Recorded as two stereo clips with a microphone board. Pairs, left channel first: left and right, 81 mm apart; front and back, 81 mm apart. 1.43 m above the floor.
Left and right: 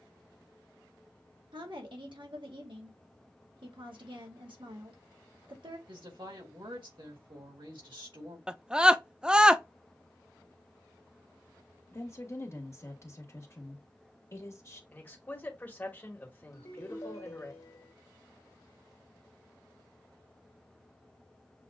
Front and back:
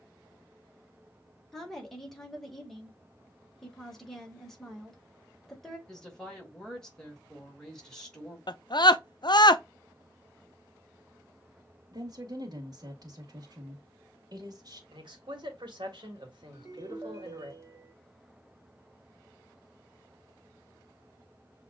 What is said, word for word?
Come at any time of the evening. He paused again and smiled. The third... His defiant words, therefore, raised a storm. Ah! Ah! Then Sir Dinadan said to Sir Tristram, "It is an exquisite perception of things beautiful and rare."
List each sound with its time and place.
1.5 s a woman speaking: 85° right, 2 m
5.9 s a woman speaking: 85° right, 3 m
8.5 s a scream: 10° right, 0.6 m
11.9 s a woman speaking: 145° left, 1.8 m
14.9 s a man speaking: 160° left, 2.0 m
16.5 s a ringtone: 130° left, 1.7 m